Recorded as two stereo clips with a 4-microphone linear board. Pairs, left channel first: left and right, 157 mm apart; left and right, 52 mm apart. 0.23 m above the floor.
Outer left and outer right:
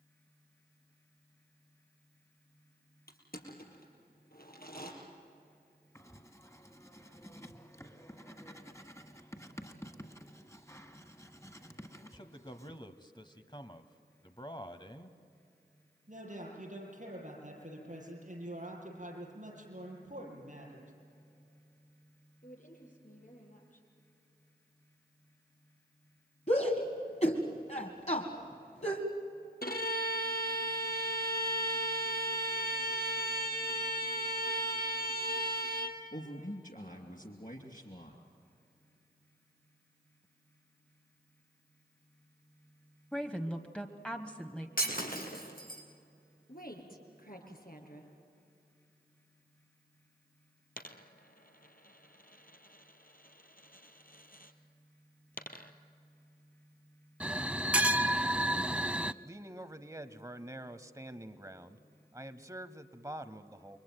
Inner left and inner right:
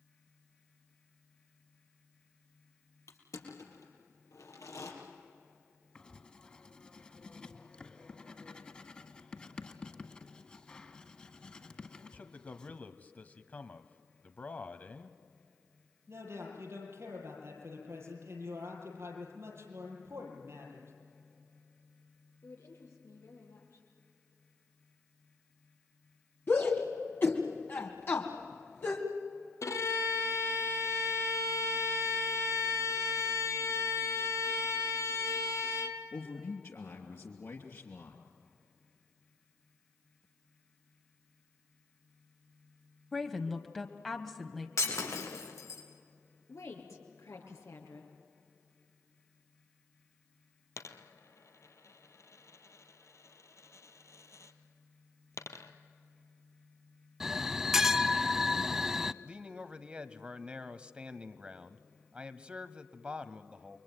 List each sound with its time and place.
3.1 s crushing: 75° left (ahead or behind), 5 m
6.0 s writing: 20° left (ahead or behind), 1.6 m
12.0 s a man speaking: 30° left (ahead or behind), 1.1 m
16.1 s a man speaking: 50° right (ahead or behind), 8 m
22.4 s a woman speaking: 60° left (ahead or behind), 7 m
26.5 s a shout: 45° left (ahead or behind), 2.0 m
29.6 s a violin: 75° left (ahead or behind), 2 m
36.1 s a man speaking: 60° left (ahead or behind), 3 m
43.1 s a woman speaking: 5° left (ahead or behind), 1.1 m
44.8 s breaking glass: 70° left (ahead or behind), 6 m
46.5 s a woman speaking: 70° left (ahead or behind), 5 m
50.8 s a dropped coin: 70° left (ahead or behind), 1.6 m
57.2 s a bell: 10° right (ahead or behind), 0.5 m
59.2 s a man speaking: 20° right (ahead or behind), 1.0 m